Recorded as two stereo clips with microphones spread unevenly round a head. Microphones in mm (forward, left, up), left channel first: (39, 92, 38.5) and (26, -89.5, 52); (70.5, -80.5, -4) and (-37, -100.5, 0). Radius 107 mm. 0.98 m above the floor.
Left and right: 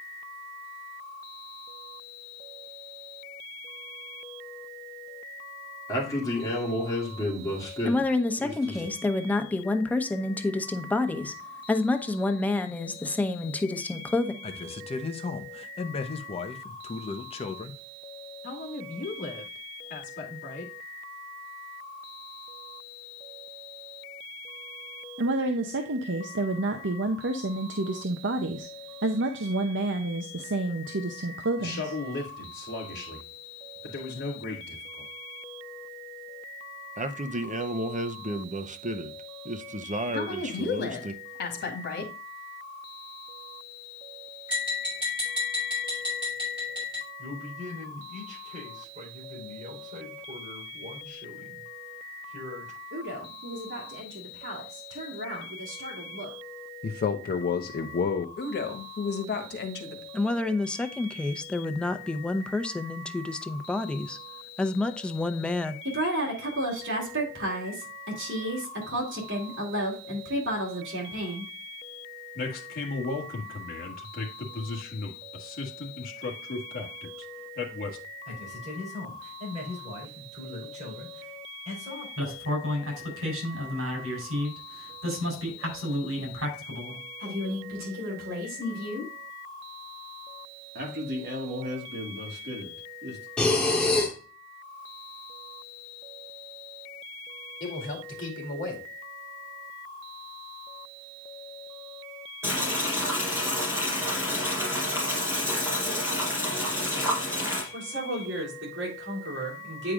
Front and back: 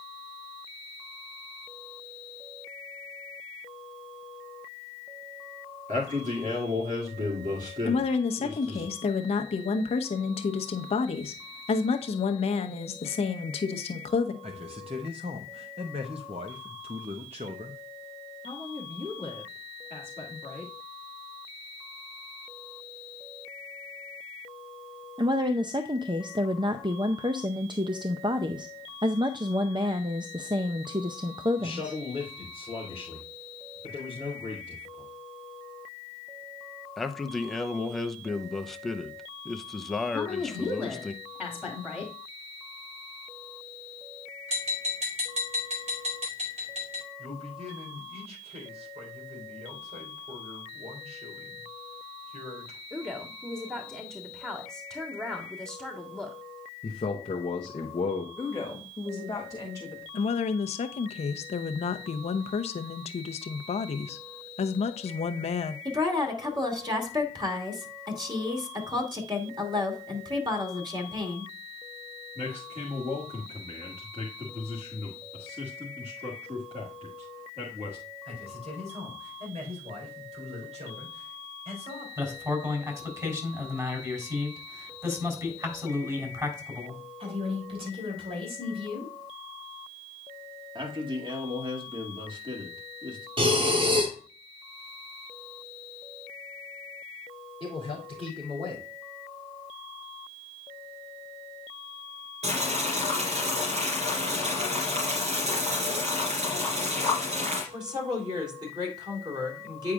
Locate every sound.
5.9 s a man speaking: 160° left, 2.5 m
7.8 s a woman speaking: 5° left, 0.9 m
14.4 s a man speaking: 140° left, 0.8 m
18.4 s a woman speaking: 130° left, 2 m
25.2 s a woman speaking: 120° right, 0.6 m
31.6 s a man speaking: 120° left, 3 m
37.0 s a man speaking: 75° right, 0.7 m
40.1 s a woman speaking: 110° left, 2 m
44.5 s tapping: 160° right, 4.5 m
47.2 s a man speaking: 150° right, 4 m
52.9 s a woman speaking: 105° right, 1.8 m
56.8 s a man speaking: 55° left, 0.7 m
58.4 s a woman speaking: 80° left, 1.4 m
60.1 s a woman speaking: 5° left, 0.7 m
65.8 s a woman speaking: 120° right, 2.5 m
72.3 s a man speaking: 130° left, 1.6 m
78.2 s a man speaking: 150° right, 4 m
82.2 s a man speaking: 110° right, 4 m
87.2 s a woman speaking: 140° right, 3.5 m
90.8 s a man speaking: 130° right, 2 m
93.4 s breathing: 175° left, 0.7 m
97.6 s a man speaking: 130° left, 2.5 m
102.4 s boiling: 170° right, 3 m
107.7 s a woman speaking: 125° right, 3.5 m